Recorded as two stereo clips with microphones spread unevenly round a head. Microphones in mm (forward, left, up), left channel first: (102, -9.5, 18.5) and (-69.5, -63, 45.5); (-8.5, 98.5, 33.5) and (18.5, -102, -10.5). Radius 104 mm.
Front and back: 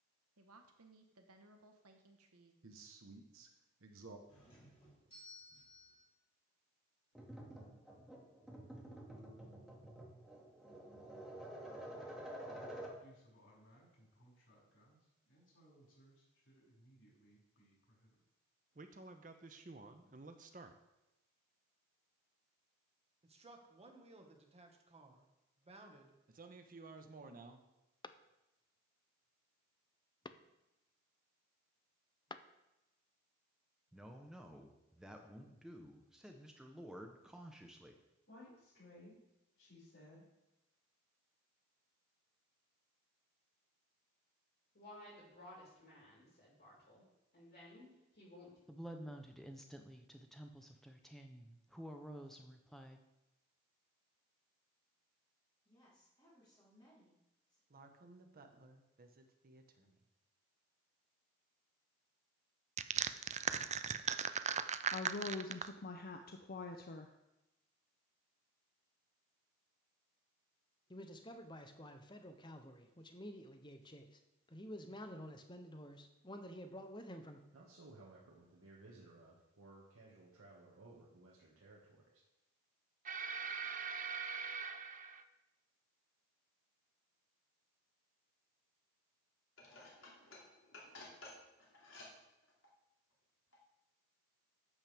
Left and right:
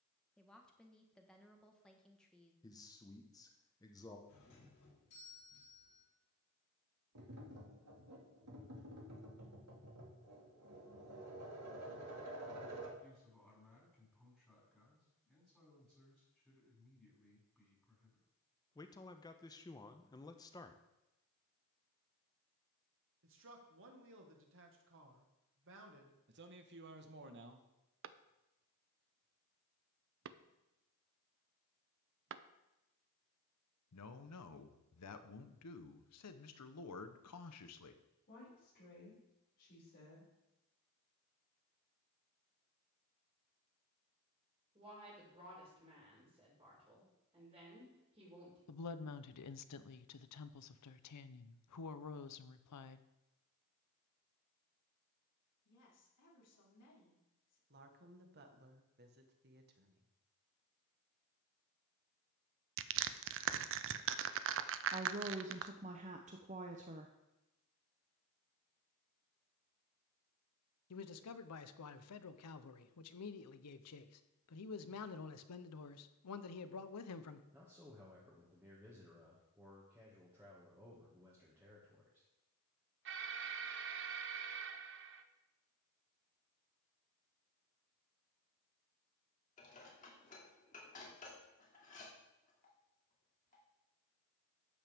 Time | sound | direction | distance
0.4 | a woman speaking | 175° right | 1.3 m
2.6 | a man speaking | 170° left | 1.3 m
4.3 | a doorbell | 80° left | 7 m
7.2 | tapping | 75° right | 2 m
13.0 | a man speaking | 10° left | 6 m
18.8 | a man speaking | 160° left | 0.7 m
23.2 | a man speaking | 105° right | 1.8 m
26.3 | a man speaking | 125° right | 1.2 m
28.0 | a clap | 50° right | 0.6 m
33.9 | a man speaking | 110° left | 0.9 m
38.3 | a woman speaking | 55° left | 6.5 m
44.8 | a woman speaking | 15° right | 5 m
48.7 | a woman speaking | 105° left | 0.7 m
55.6 | a woman speaking | 90° left | 4 m
57.7 | a woman speaking | 125° right | 1.4 m
62.8 | crushing | 110° right | 0.5 m
64.9 | a woman speaking | 25° right | 0.7 m
70.9 | a man speaking | 85° left | 0.8 m
77.5 | a man speaking | 165° right | 2.0 m
83.0 | an alarm | 115° right | 0.8 m
89.6 | dishes clattering | 50° left | 2.5 m